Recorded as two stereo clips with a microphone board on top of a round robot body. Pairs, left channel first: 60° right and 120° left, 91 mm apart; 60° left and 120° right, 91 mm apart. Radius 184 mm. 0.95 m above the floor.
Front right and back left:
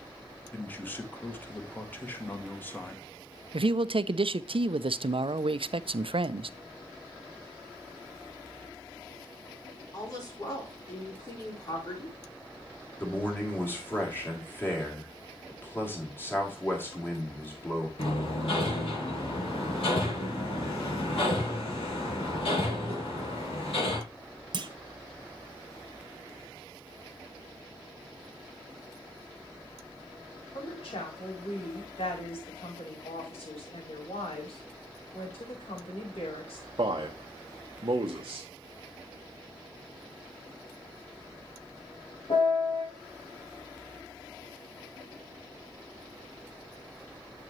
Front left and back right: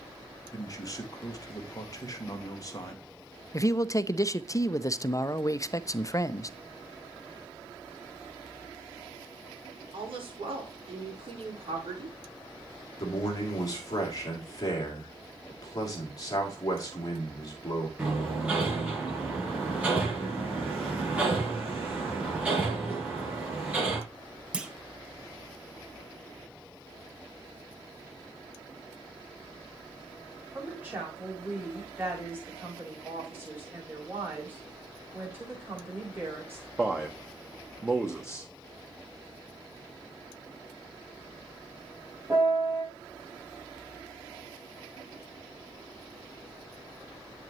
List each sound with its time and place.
0.5 s a man speaking: 10° left, 1.9 m
3.5 s a man speaking: 110° left, 0.6 m
9.9 s a woman speaking: 100° right, 4.5 m
13.0 s a man speaking: 10° left, 3 m
18.0 s hammering: 45° right, 5.5 m
24.5 s a clunk: 160° left, 0.7 m
30.5 s a woman speaking: 50° right, 7 m
36.8 s a man speaking: 155° left, 1.1 m
42.3 s a piano: 55° right, 5 m